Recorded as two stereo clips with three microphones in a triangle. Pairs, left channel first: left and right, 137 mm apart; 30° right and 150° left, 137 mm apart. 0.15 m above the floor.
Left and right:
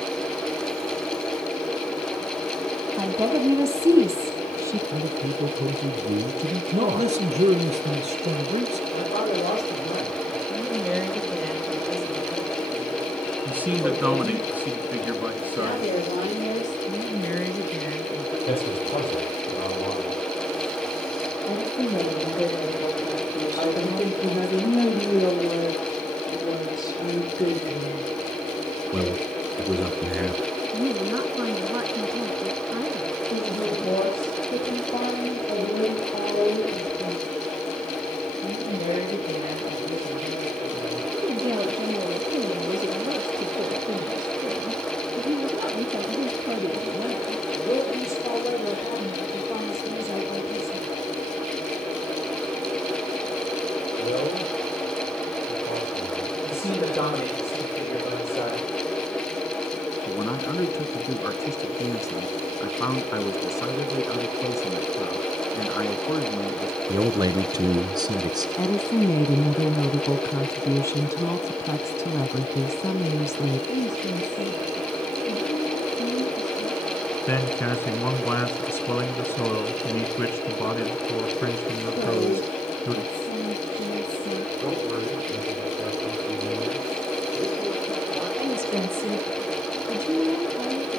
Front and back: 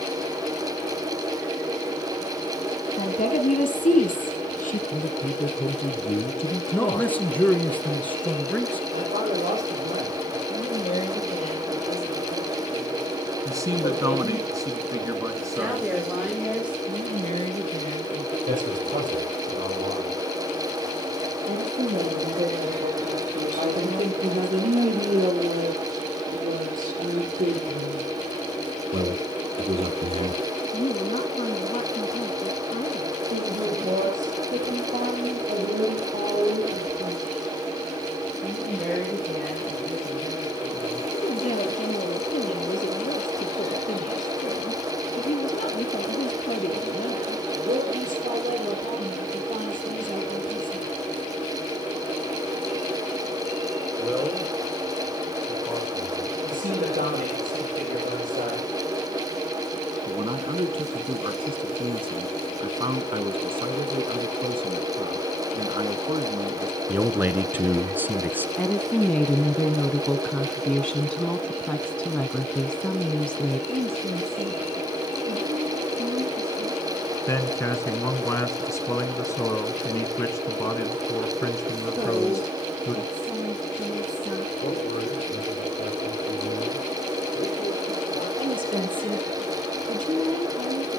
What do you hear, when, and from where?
3.0 s a woman speaking: 20° right, 4 m
4.9 s a man speaking: 75° right, 2 m
6.7 s a man speaking: 105° right, 2 m
8.9 s a man speaking: 125° left, 7 m
10.5 s a woman speaking: 5° left, 4.5 m
13.4 s a man speaking: 160° right, 1.9 m
15.6 s a woman speaking: 70° left, 6 m
16.9 s a woman speaking: 165° left, 2 m
18.5 s a man speaking: 135° left, 8 m
21.5 s a woman speaking: 155° left, 4.5 m
23.6 s a woman speaking: 155° left, 5.5 m
28.9 s a man speaking: 175° left, 2.5 m
30.7 s a woman speaking: 25° right, 2 m
33.3 s a woman speaking: 135° left, 7 m
38.4 s a woman speaking: 85° left, 8.5 m
41.1 s a woman speaking: 35° right, 3 m
47.5 s a woman speaking: 160° left, 5.5 m
54.0 s a man speaking: 70° left, 5 m
56.5 s a man speaking: 160° left, 8.5 m
60.1 s a man speaking: 145° left, 1.5 m
66.9 s a man speaking: 140° right, 1.5 m
68.6 s a woman speaking: 45° left, 1.1 m
73.7 s a woman speaking: 110° left, 2.5 m
77.3 s a man speaking: 25° left, 1.4 m
82.0 s a woman speaking: 70° left, 5 m
84.6 s a man speaking: 5° right, 4.5 m
88.4 s a woman speaking: 160° right, 4.5 m